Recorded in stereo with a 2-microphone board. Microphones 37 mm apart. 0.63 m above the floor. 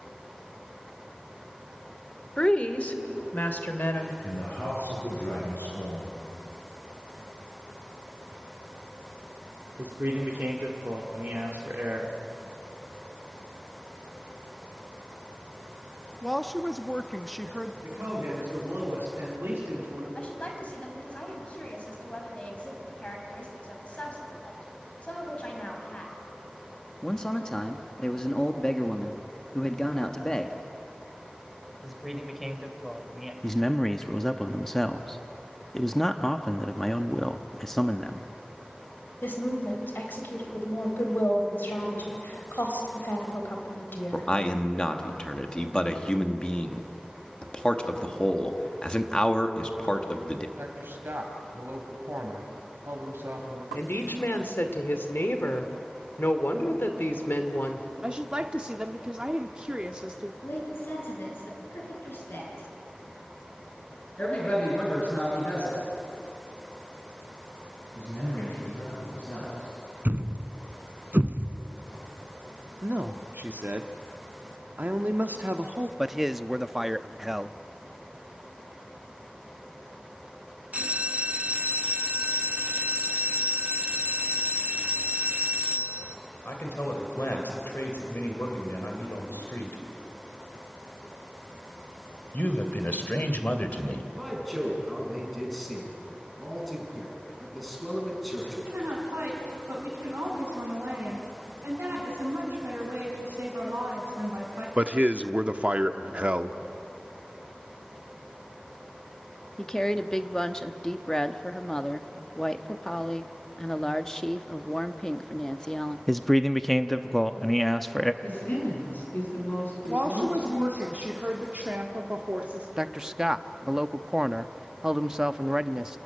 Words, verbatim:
Freeze? Master Meadow. In the house of the dragon's home. His breathing became difficult when he asked for air. While she was working, she heard the Kogan to the lowest and least influence. I should like to see them because I am curious as to whether they exhibit the characteristics of the subsequent legend, some of which I now have. Once on a time, there was an old beggar woman who had gone out to beg. His breathing became difficult. These memories rose up of themselves. It was not often that of my own will I summoned them. This movement was executed with more goodwill than strategy, costs the faithful company dear. For I am not eternity, but a human being, a part of the whole, as an hour is part of the day. Doctor Scott, the local foreman, held himself up. And each man said to his neighbor, no wonder that these men won. I should like to see them because I am curious as to what the sentiments of perfect respect. Everybody remembers how he does it. His memory was out. No, she said. I only must have a hope. But his were the fire of hell. I can tell at a glance the traits of many working men I meet on the street. You have been a strange mother to me. By Jove, how they did seem. All together, the swell of a church. We cannot fight, but we can all be thrown away. And that is a much better way to save our lives than by fighting. But his were the fire of hell. He carried a big bunch of deep red for her mother, white for Polly, and a large sheaf of warm pink for Nancy Ellen. His breathing became difficult, and he asked for air. While she was working, she heard the tramp of a horse's. Doctor Scott, the local coroner, held himself in readiness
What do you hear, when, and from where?
2.4 s a woman speaking: 30° left (ahead or behind), 1.6 m; by 4.1 s 65° left (ahead or behind), 2 m
4.2 s a man speaking: 70° left (ahead or behind), 8.5 m
9.8 s a man speaking: 50° right (ahead or behind), 1.9 m
16.2 s a woman speaking: 15° left (ahead or behind), 0.8 m
17.8 s a man speaking: 65° right (ahead or behind), 5 m
20.1 s a woman speaking: 30° left (ahead or behind), 5 m
27.0 s a man speaking: 15° left (ahead or behind), 1.1 m
31.8 s a man speaking: 5° right (ahead or behind), 2.5 m
33.4 s a man speaking: 10° left (ahead or behind), 0.8 m
39.2 s a woman speaking: 55° left (ahead or behind), 4 m
44.1 s a man speaking: 20° left (ahead or behind), 1.3 m
50.6 s a man speaking: 65° right (ahead or behind), 4 m
53.7 s a woman speaking: 60° left (ahead or behind), 2 m
58.0 s a woman speaking: 25° right (ahead or behind), 0.9 m
60.4 s a woman speaking: 65° left (ahead or behind), 8.5 m
64.2 s a woman speaking: 35° left (ahead or behind), 6.5 m
68.0 s a man speaking: 45° left (ahead or behind), 5.5 m
70.0 s a thud: 45° right (ahead or behind), 0.8 m
72.8 s a man speaking: 50° right (ahead or behind), 0.9 m
76.0 s a man speaking: 10° right (ahead or behind), 0.6 m
80.7 s a bell: 35° right (ahead or behind), 0.7 m
86.5 s a man speaking: 60° left (ahead or behind), 3 m
92.3 s a man speaking: 45° left (ahead or behind), 2 m
94.2 s a man speaking: centre (ahead or behind), 6 m
98.5 s a woman speaking: 55° right (ahead or behind), 5.5 m
104.8 s a man speaking: 30° right (ahead or behind), 1.0 m
109.6 s a woman speaking: 15° left (ahead or behind), 0.9 m
116.1 s a man speaking: 5° left (ahead or behind), 0.6 m
118.2 s a woman speaking: 50° left (ahead or behind), 7 m
119.9 s a woman speaking: 40° right (ahead or behind), 1.4 m
122.8 s a man speaking: 20° right (ahead or behind), 0.6 m